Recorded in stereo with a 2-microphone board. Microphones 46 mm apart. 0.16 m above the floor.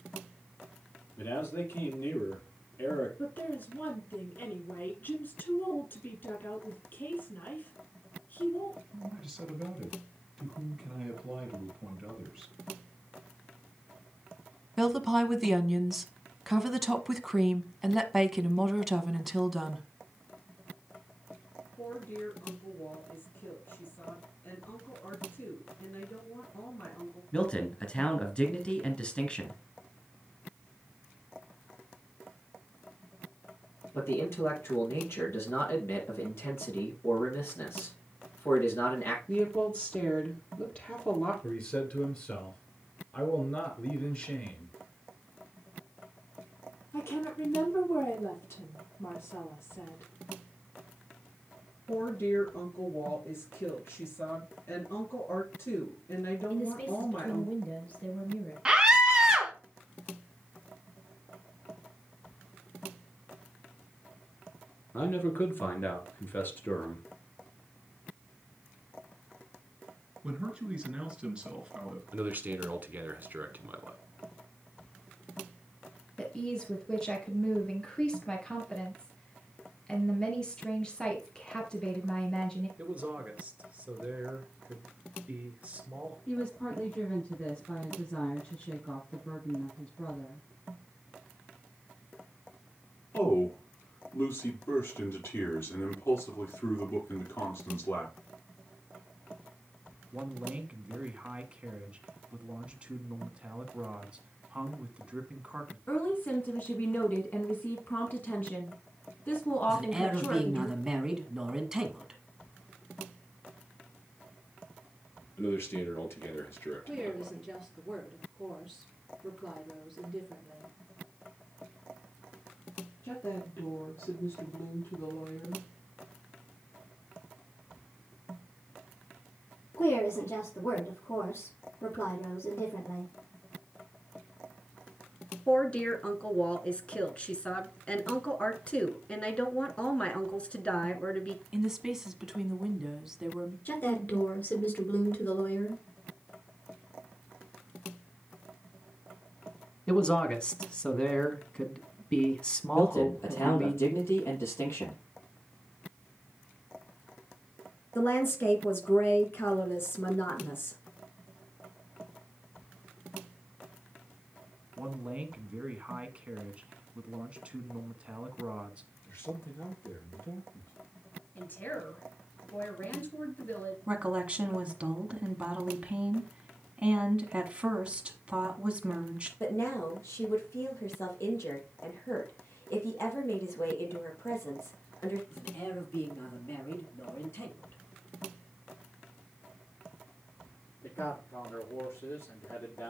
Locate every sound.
1.2 s a man speaking: 70° left (ahead or behind), 5 m
3.2 s a woman speaking: 45° left (ahead or behind), 5 m
8.9 s a man speaking: centre (ahead or behind), 3.5 m
14.8 s a woman speaking: centre (ahead or behind), 1.0 m
21.8 s a woman speaking: 45° left (ahead or behind), 4.5 m
27.3 s a man speaking: 20° left (ahead or behind), 1.9 m
33.9 s a man speaking: 70° left (ahead or behind), 4.5 m
39.3 s a woman speaking: 30° left (ahead or behind), 3.5 m
41.4 s a man speaking: 35° left (ahead or behind), 2 m
46.9 s a woman speaking: 70° left (ahead or behind), 4.5 m
51.9 s a woman speaking: 70° left (ahead or behind), 4.5 m
56.5 s a woman speaking: 35° left (ahead or behind), 3.5 m
58.6 s a scream: 10° right (ahead or behind), 1.1 m
64.9 s a man speaking: 50° left (ahead or behind), 2.5 m
70.2 s a man speaking: 20° right (ahead or behind), 2.5 m
72.1 s a man speaking: 40° right (ahead or behind), 1.3 m
76.2 s a woman speaking: 20° left (ahead or behind), 3 m
82.8 s a man speaking: 25° right (ahead or behind), 2 m
86.3 s a woman speaking: 25° left (ahead or behind), 2 m
93.1 s a man speaking: 70° left (ahead or behind), 5.5 m
100.1 s a man speaking: 25° right (ahead or behind), 1.5 m
105.9 s a woman speaking: 45° left (ahead or behind), 1.8 m
109.7 s a man speaking: 10° right (ahead or behind), 1.1 m
115.4 s a man speaking: 65° left (ahead or behind), 3 m
116.8 s a woman speaking: 5° left (ahead or behind), 3 m
123.0 s a woman speaking: 70° left (ahead or behind), 4 m
129.8 s a woman speaking: 70° left (ahead or behind), 5.5 m
135.5 s a woman speaking: 30° left (ahead or behind), 1.8 m
141.5 s a woman speaking: 10° right (ahead or behind), 1.1 m
143.7 s a woman speaking: 45° left (ahead or behind), 3 m
149.9 s a man speaking: 25° left (ahead or behind), 1.1 m
152.7 s a man speaking: 75° left (ahead or behind), 5 m
157.9 s a woman speaking: 55° left (ahead or behind), 3 m
164.8 s a man speaking: 25° right (ahead or behind), 1.2 m
169.1 s a man speaking: 60° left (ahead or behind), 3.5 m
171.3 s a woman speaking: 45° left (ahead or behind), 3.5 m
173.9 s a woman speaking: 25° right (ahead or behind), 1.3 m
179.4 s a woman speaking: 75° left (ahead or behind), 4 m
185.3 s a man speaking: 70° left (ahead or behind), 4 m
190.8 s a man speaking: 70° left (ahead or behind), 6.5 m